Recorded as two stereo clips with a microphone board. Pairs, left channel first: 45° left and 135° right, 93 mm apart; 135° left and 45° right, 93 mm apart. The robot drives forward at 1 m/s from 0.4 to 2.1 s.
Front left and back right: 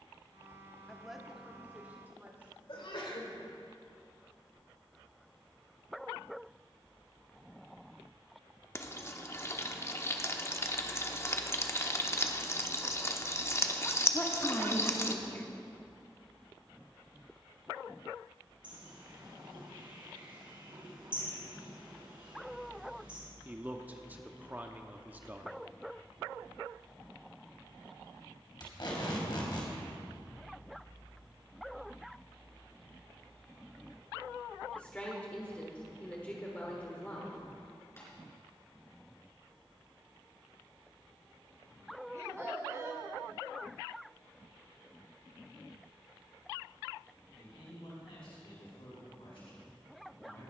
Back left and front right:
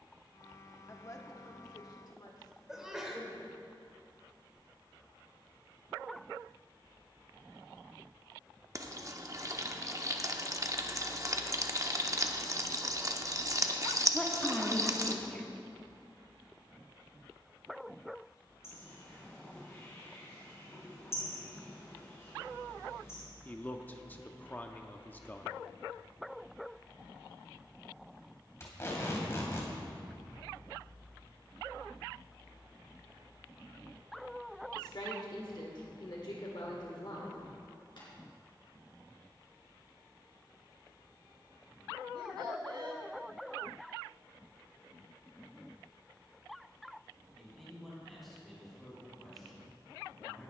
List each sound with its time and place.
0.9 s a woman speaking: 125° left, 1.2 m; by 2.6 s 160° left, 2.0 m
2.7 s a sneeze: 40° left, 2 m
8.8 s frying: 5° right, 0.8 m
14.1 s a woman speaking: 75° left, 1.3 m
18.6 s a bird: 165° right, 4 m
23.4 s a man speaking: straight behind, 0.7 m
28.6 s tape being pulled: 75° left, 2.5 m
34.8 s a woman speaking: 120° left, 1.7 m
38.0 s tapping: 105° left, 4.5 m
42.1 s a child speaking: 80° right, 3 m
47.4 s a man speaking: 45° left, 5.5 m